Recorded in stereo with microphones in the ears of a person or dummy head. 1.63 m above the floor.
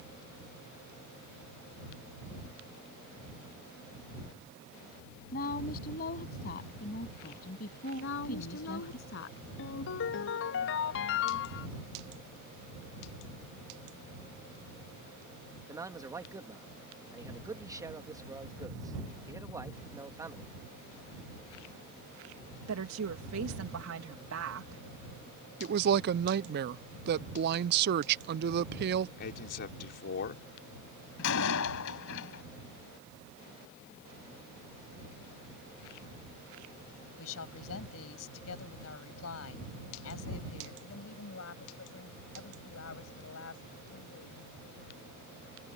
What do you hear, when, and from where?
5.3 s a woman speaking: 50° left (ahead or behind)
8.0 s a woman speaking: 60° left (ahead or behind)
9.6 s a ringtone: 65° left (ahead or behind)
15.7 s a man speaking: 20° right (ahead or behind)
22.7 s a woman speaking: 85° right
25.6 s a woman speaking: 55° right (ahead or behind)
29.2 s a man speaking: 55° left (ahead or behind)
31.2 s a door slam: 70° left (ahead or behind)
37.2 s a woman speaking: 80° left
40.8 s a woman speaking: 70° left (ahead or behind)